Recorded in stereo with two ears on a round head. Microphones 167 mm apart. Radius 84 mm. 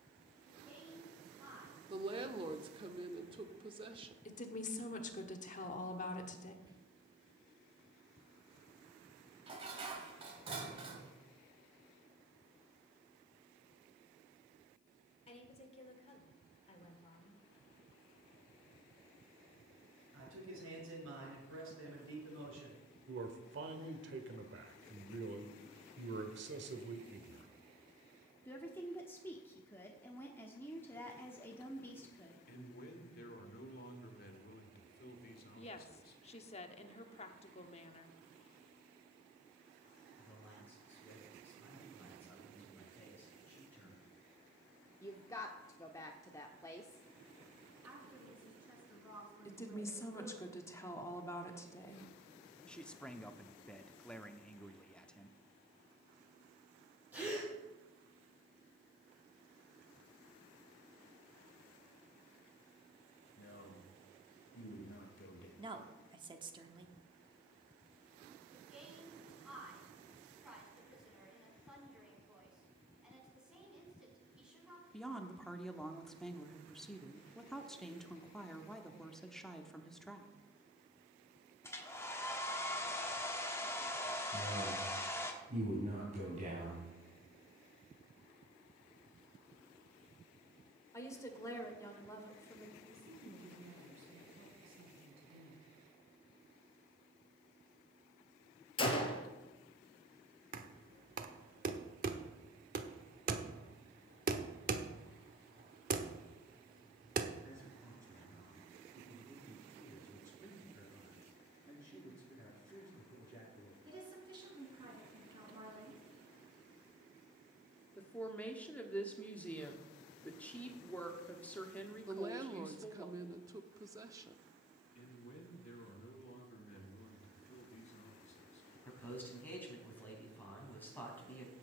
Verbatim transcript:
The landlords come in and took possession. It did me so much good to tell all about it today. Any particular color? I went on. I took his hands in mine and pressed them in deep emotion. You are finally taken aback and realize you are excessively ignorant. Do everything but speak, he could, and went as near to that as a dumb beast could. And when there are no longer men willing to fill these offices. Yes, she said in her practical manner. The last sweating, smiling glance up into my face, she turned. You've got to go back to that place. After Missus Chester Ross. It did me so much good to tell all about it today. She sprang up in bed, glaring angrily at him. No, you would not go there. No, I said sternly. The game I, cried the prisoner in a thundering voice, and at the same instant he shook off. Beyond, the party along with Spangler had proceeded, without staying to inquire why the horse had shied from his trap. No, you would not go down. I used to glare at young Lovett for the The formation of this museum, the chief work of Sir Henry Cole's. The landlords come in and took possession. And when there are no longer men willing to fill these offices. Proposed engagement with Lady Fawn was thought to be a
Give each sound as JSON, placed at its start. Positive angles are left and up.
{"t": 0.5, "sound": "a woman speaking", "side_deg": -10, "distance_m": 3.0}
{"t": 1.9, "sound": "a woman speaking", "side_deg": -25, "distance_m": 1.0}
{"t": 4.2, "sound": "a woman speaking", "side_deg": 45, "distance_m": 1.3}
{"t": 6.7, "sound": "whispering", "side_deg": -20, "distance_m": 0.8}
{"t": 9.5, "sound": "dishes clattering", "side_deg": -30, "distance_m": 2.0}
{"t": 15.3, "sound": "a woman speaking", "side_deg": 35, "distance_m": 2.0}
{"t": 20.1, "sound": "a man speaking", "side_deg": -85, "distance_m": 6.5}
{"t": 23.1, "sound": "a man speaking", "side_deg": -65, "distance_m": 1.5}
{"t": 28.4, "sound": "a woman speaking", "side_deg": 15, "distance_m": 1.1}
{"t": 32.5, "sound": "a man speaking", "side_deg": 55, "distance_m": 1.7}
{"t": 35.6, "sound": "a woman speaking", "side_deg": 35, "distance_m": 0.9}
{"t": 40.2, "sound": "a man speaking", "side_deg": -10, "distance_m": 6.0}
{"t": 45.0, "sound": "a woman speaking", "side_deg": 20, "distance_m": 0.9}
{"t": 47.8, "sound": "a woman speaking", "side_deg": -10, "distance_m": 7.0}
{"t": 49.5, "sound": "a woman speaking", "side_deg": 15, "distance_m": 1.2}
{"t": 52.7, "sound": "a man speaking", "side_deg": 5, "distance_m": 0.6}
{"t": 57.1, "sound": "a gasp", "side_deg": -10, "distance_m": 5.5}
{"t": 63.4, "sound": "a man speaking", "side_deg": 65, "distance_m": 1.7}
{"t": 65.6, "sound": "a woman speaking", "side_deg": -25, "distance_m": 1.1}
{"t": 68.5, "sound": "a woman speaking", "side_deg": -5, "distance_m": 5.5}
{"t": 74.9, "sound": "a woman speaking", "side_deg": 5, "distance_m": 0.9}
{"t": 81.6, "sound": "a hair dryer", "side_deg": 15, "distance_m": 1.3}
{"t": 84.3, "sound": "a man speaking", "side_deg": -40, "distance_m": 3.0}
{"t": 90.9, "sound": "a woman speaking", "side_deg": 15, "distance_m": 2.0}
{"t": 92.8, "sound": "a woman speaking", "side_deg": -80, "distance_m": 6.0}
{"t": 98.8, "sound": "a gunshot", "side_deg": 30, "distance_m": 1.9}
{"t": 100.5, "sound": "knocking", "side_deg": -45, "distance_m": 1.0}
{"t": 107.4, "sound": "a man speaking", "side_deg": -20, "distance_m": 6.5}
{"t": 113.8, "sound": "a woman speaking", "side_deg": -25, "distance_m": 6.0}
{"t": 118.0, "sound": "a woman speaking", "side_deg": 10, "distance_m": 1.1}
{"t": 122.1, "sound": "a woman speaking", "side_deg": -20, "distance_m": 0.7}
{"t": 125.0, "sound": "a man speaking", "side_deg": 40, "distance_m": 4.5}
{"t": 128.7, "sound": "a man speaking", "side_deg": 10, "distance_m": 3.5}